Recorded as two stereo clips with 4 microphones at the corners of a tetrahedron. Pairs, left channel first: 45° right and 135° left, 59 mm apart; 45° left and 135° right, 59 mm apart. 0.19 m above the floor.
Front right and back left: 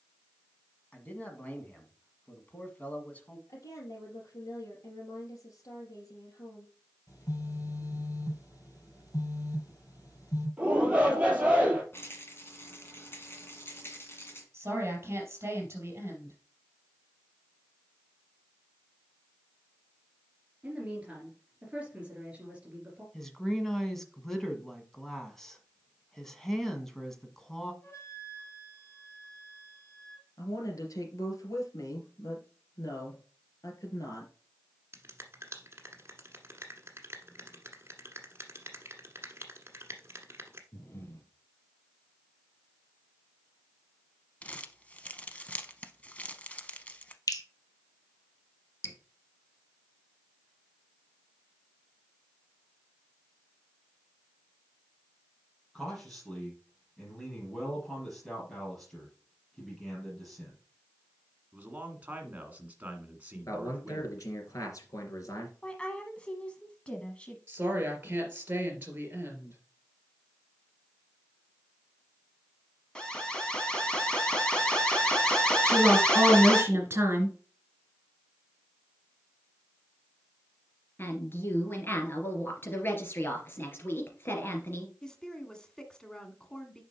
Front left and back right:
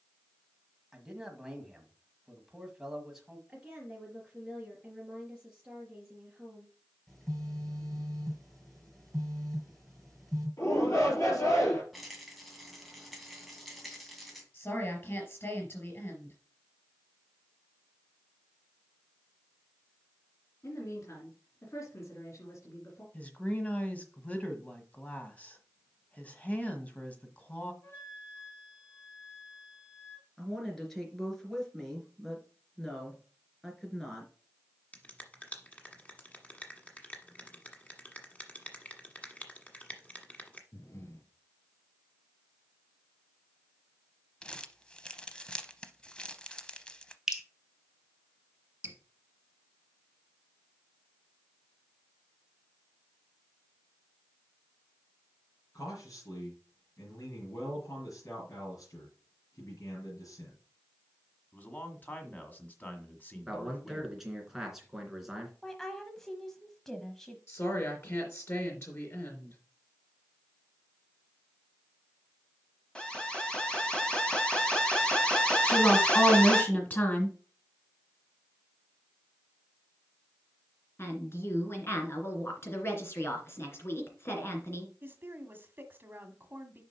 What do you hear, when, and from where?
0.9 s a man speaking: 60° right, 1.5 m
3.5 s a woman speaking: 50° right, 3 m
7.1 s a phone buzzing: 35° right, 5 m
10.6 s a shout: 70° left, 3.5 m
11.9 s a rattle: 45° right, 2.0 m
14.5 s a woman speaking: 90° left, 4 m
20.6 s a woman speaking: 70° left, 3 m
23.1 s a woman speaking: 30° left, 1.4 m
27.8 s a flute: straight ahead, 3.5 m
30.4 s a woman speaking: 40° right, 3 m
34.9 s a finger snap: 105° left, 1.4 m
40.7 s breathing: 5° left, 1.1 m
44.4 s crumpling: 10° right, 0.7 m
47.3 s dripping: 55° right, 1.1 m
48.8 s dripping: 80° right, 1.4 m
55.7 s a man speaking: 50° left, 5 m
61.5 s a man speaking: 85° left, 1.7 m
63.5 s a man speaking: 50° right, 2.5 m
65.6 s a woman speaking: 25° right, 1.0 m
67.5 s a woman speaking: 80° left, 3.5 m
73.0 s an alarm: 5° left, 1.8 m
75.6 s a woman speaking: 100° left, 3 m
81.0 s a woman speaking: 5° left, 2.5 m
85.0 s a woman speaking: 115° right, 1.4 m